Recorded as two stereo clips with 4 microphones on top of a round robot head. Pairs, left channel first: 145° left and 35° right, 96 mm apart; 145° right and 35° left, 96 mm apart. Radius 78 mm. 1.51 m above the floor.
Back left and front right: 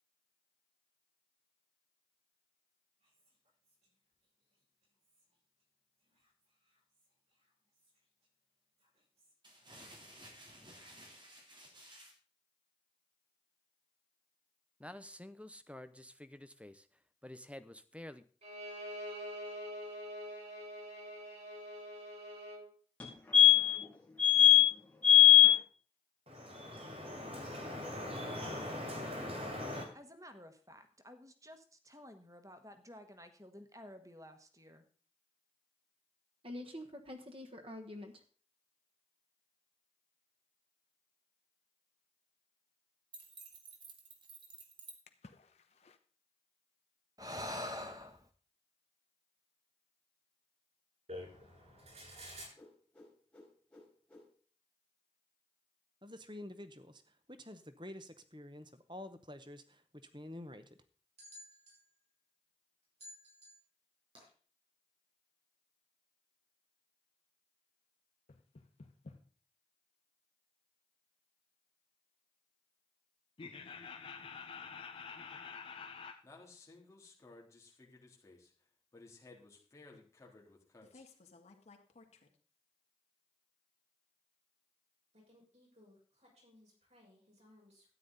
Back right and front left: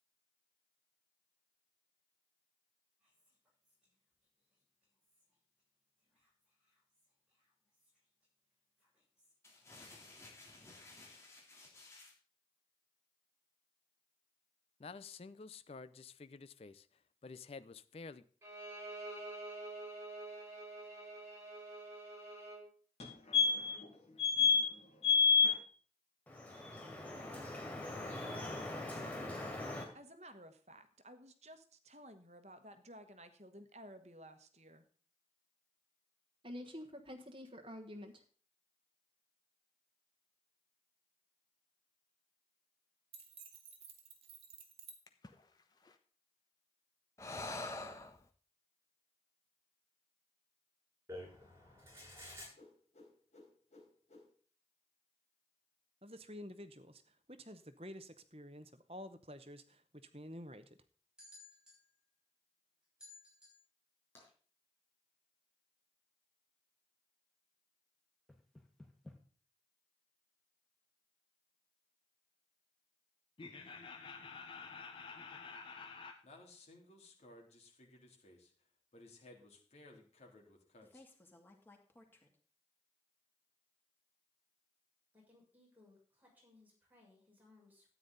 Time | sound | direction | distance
3.0 | whispering | 50° right | 7.5 m
9.4 | crumpling | 80° right | 3.5 m
14.8 | a man speaking | 115° right | 0.6 m
18.4 | a violin | 30° right | 6 m
23.0 | a fire alarm | 140° right | 4.5 m
26.3 | dripping | 70° right | 2.5 m
29.9 | a woman speaking | 20° left | 1.2 m
36.4 | a woman speaking | 5° right | 1.4 m
43.1 | keys jangling | 5° left | 1.7 m
45.1 | a splash | 165° left | 1.0 m
47.2 | breathing | 85° right | 0.8 m
51.1 | a rattle | 30° right | 9 m
52.5 | a whoosh | 135° right | 5 m
56.0 | a man speaking | 5° left | 0.8 m
61.2 | a bell | 45° right | 8 m
64.2 | tapping | 75° right | 5 m
68.3 | knocking | 130° left | 1.7 m
73.4 | laughter | straight behind | 0.9 m
76.2 | a man speaking | 155° right | 3.5 m
80.8 | a woman speaking | 145° left | 2.5 m
85.1 | a woman speaking | 35° right | 6.5 m